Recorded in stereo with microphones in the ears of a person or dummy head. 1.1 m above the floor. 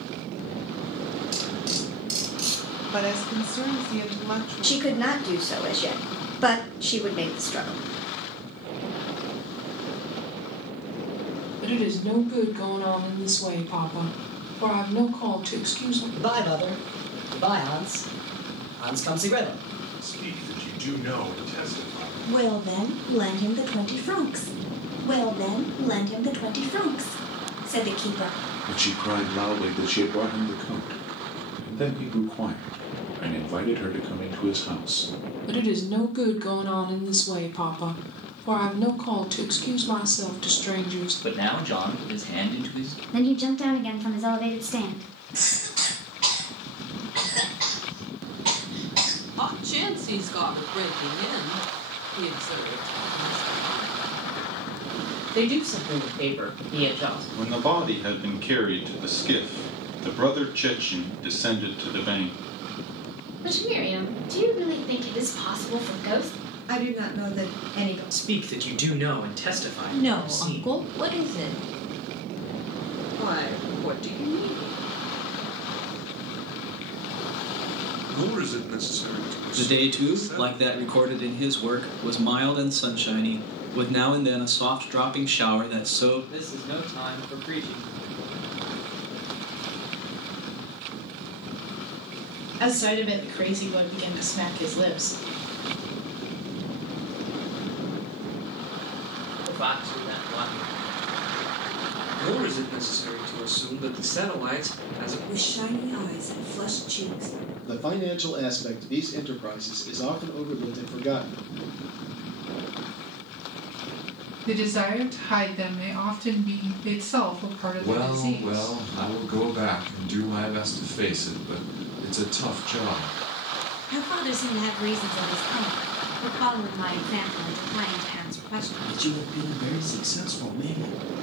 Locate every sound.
1.3 s cutlery clinking: 35° right (ahead or behind), 1.2 m
2.9 s a woman speaking: 5° right (ahead or behind), 0.6 m
4.6 s a woman speaking: centre (ahead or behind), 0.6 m
11.6 s a woman speaking: 30° left (ahead or behind), 1.1 m
16.1 s a man speaking: 65° right (ahead or behind), 0.9 m
20.0 s a man speaking: 15° left (ahead or behind), 1.1 m
22.2 s a woman speaking: 50° left (ahead or behind), 0.7 m
25.0 s a woman speaking: 40° left (ahead or behind), 1.0 m
28.7 s a man speaking: 5° right (ahead or behind), 0.6 m
35.5 s a woman speaking: 25° left (ahead or behind), 0.7 m
41.2 s a man speaking: 60° left (ahead or behind), 0.8 m
43.1 s a woman speaking: centre (ahead or behind), 0.6 m
45.3 s a cough: 40° right (ahead or behind), 1.5 m
49.4 s a woman speaking: 80° right, 0.7 m
55.4 s a woman speaking: 55° right (ahead or behind), 1.0 m
57.4 s a man speaking: 15° right (ahead or behind), 1.2 m
63.4 s a woman speaking: 50° right (ahead or behind), 1.2 m
66.7 s a woman speaking: 40° right (ahead or behind), 1.4 m
68.1 s a man speaking: 60° right (ahead or behind), 0.8 m
69.9 s a woman speaking: 5° right (ahead or behind), 0.6 m
73.2 s a woman speaking: 50° left (ahead or behind), 0.6 m
78.1 s a man speaking: 65° right (ahead or behind), 0.6 m
79.6 s a man speaking: 55° right (ahead or behind), 0.6 m
86.3 s a man speaking: 15° left (ahead or behind), 0.7 m
92.6 s a woman speaking: 25° right (ahead or behind), 1.2 m
99.4 s a man speaking: 40° right (ahead or behind), 1.2 m
102.2 s a man speaking: 10° right (ahead or behind), 1.0 m
105.3 s a woman speaking: 45° right (ahead or behind), 0.9 m
107.7 s a man speaking: 20° left (ahead or behind), 0.7 m
114.5 s a woman speaking: 50° right (ahead or behind), 1.2 m
117.8 s a man speaking: 30° right (ahead or behind), 1.4 m
123.9 s a woman speaking: 60° left (ahead or behind), 0.8 m
128.9 s a man speaking: 30° left (ahead or behind), 1.2 m